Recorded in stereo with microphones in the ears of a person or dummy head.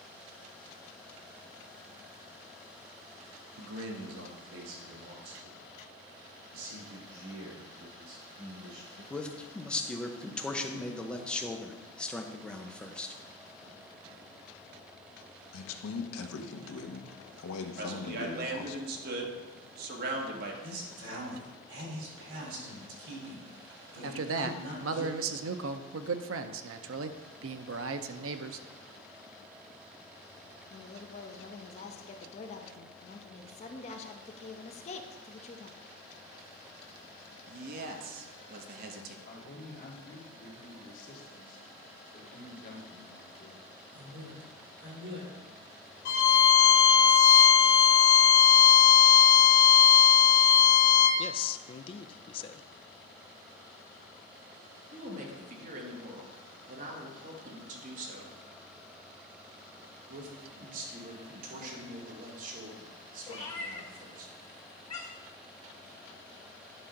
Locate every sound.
3.6 s a man speaking: 70° right (ahead or behind), 0.9 m; by 9.0 s 80° right, 4 m
9.1 s a man speaking: 10° left (ahead or behind), 0.9 m
15.5 s a man speaking: 75° left (ahead or behind), 1.1 m
17.8 s a man speaking: 55° right (ahead or behind), 1.6 m
20.6 s a man speaking: 80° right, 4.5 m
24.0 s a man speaking: 65° right (ahead or behind), 0.6 m
30.7 s a woman speaking: 30° left (ahead or behind), 0.7 m
37.5 s a man speaking: 50° right (ahead or behind), 1.3 m
39.2 s a man speaking: 50° left (ahead or behind), 2 m
43.9 s a man speaking: 70° right (ahead or behind), 3.5 m
46.0 s a violin: 65° left (ahead or behind), 1.3 m
51.2 s a man speaking: 30° left (ahead or behind), 0.5 m
54.9 s a woman speaking: 45° right (ahead or behind), 2.0 m
60.1 s a man speaking: 50° right (ahead or behind), 2.5 m
63.3 s a cat meowing: 40° left (ahead or behind), 1.1 m